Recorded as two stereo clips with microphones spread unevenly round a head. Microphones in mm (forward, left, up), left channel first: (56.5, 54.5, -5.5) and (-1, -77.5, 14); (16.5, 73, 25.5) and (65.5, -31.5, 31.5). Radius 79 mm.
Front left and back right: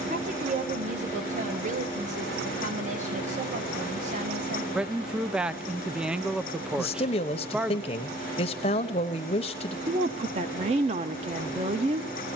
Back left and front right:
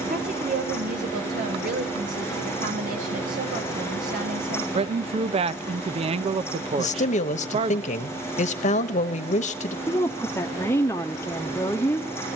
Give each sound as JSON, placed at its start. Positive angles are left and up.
{"t": 0.1, "sound": "a woman speaking", "azimuth_deg": -75, "distance_m": 1.5}
{"t": 4.7, "sound": "a man speaking", "azimuth_deg": -30, "distance_m": 0.8}
{"t": 6.8, "sound": "a man speaking", "azimuth_deg": 120, "distance_m": 1.1}
{"t": 9.9, "sound": "a woman speaking", "azimuth_deg": -170, "distance_m": 1.0}